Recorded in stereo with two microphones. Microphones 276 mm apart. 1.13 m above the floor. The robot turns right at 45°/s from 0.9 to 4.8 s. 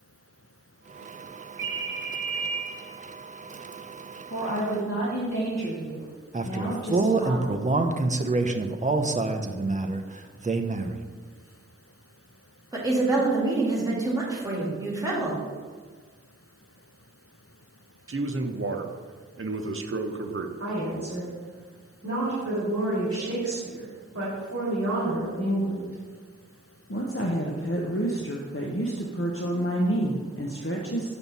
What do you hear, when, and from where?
1.6 s a ringtone: 35° right, 1.6 m; by 2.6 s 10° left, 1.6 m
4.3 s a woman speaking: 70° left (ahead or behind), 1.8 m; by 7.3 s 75° left (ahead or behind), 1.8 m
6.3 s a man speaking: 25° right (ahead or behind), 0.5 m
12.7 s a woman speaking: 10° right (ahead or behind), 1.8 m
18.1 s a man speaking: 50° right (ahead or behind), 0.6 m
20.6 s a woman speaking: 60° right (ahead or behind), 2.5 m
26.9 s a woman speaking: 50° left (ahead or behind), 0.6 m